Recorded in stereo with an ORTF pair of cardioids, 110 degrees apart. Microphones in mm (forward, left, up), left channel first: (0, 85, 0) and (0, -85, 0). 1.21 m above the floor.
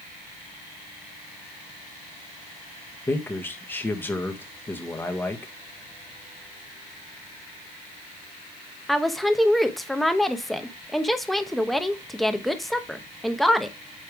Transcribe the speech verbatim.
Bakers, she observed, is what I like. I was hunting roots for my medicine and just went to the wedding to get a good supper and got it.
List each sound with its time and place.
3.1 s a man speaking: 10° left, 1.5 m
8.9 s a woman speaking: straight ahead, 1.0 m